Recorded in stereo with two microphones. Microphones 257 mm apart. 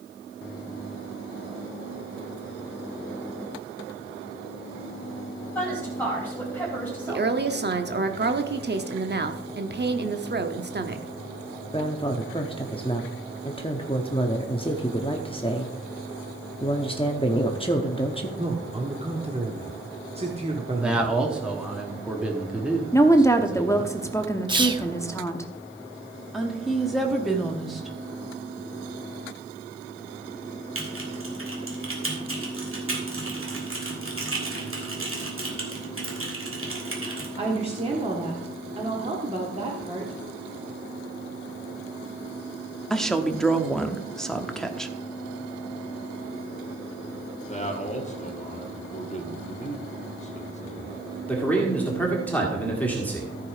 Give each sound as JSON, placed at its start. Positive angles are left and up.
{"t": 5.5, "sound": "a woman speaking", "side_deg": 5, "distance_m": 3.0}
{"t": 7.1, "sound": "a woman speaking", "side_deg": -40, "distance_m": 0.8}
{"t": 11.7, "sound": "a woman speaking", "side_deg": 20, "distance_m": 0.7}
{"t": 18.4, "sound": "a man speaking", "side_deg": -25, "distance_m": 1.1}
{"t": 20.8, "sound": "a man speaking", "side_deg": -5, "distance_m": 1.1}
{"t": 22.9, "sound": "a woman speaking", "side_deg": 10, "distance_m": 0.8}
{"t": 24.5, "sound": "whispering", "side_deg": -20, "distance_m": 0.7}
{"t": 26.3, "sound": "a woman speaking", "side_deg": 0, "distance_m": 1.2}
{"t": 30.8, "sound": "typing on a keyboard", "side_deg": -55, "distance_m": 2.0}
{"t": 37.4, "sound": "a woman speaking", "side_deg": -25, "distance_m": 1.4}
{"t": 42.9, "sound": "a woman speaking", "side_deg": 0, "distance_m": 0.8}
{"t": 47.5, "sound": "a man speaking", "side_deg": 25, "distance_m": 1.2}
{"t": 51.3, "sound": "a man speaking", "side_deg": 5, "distance_m": 1.6}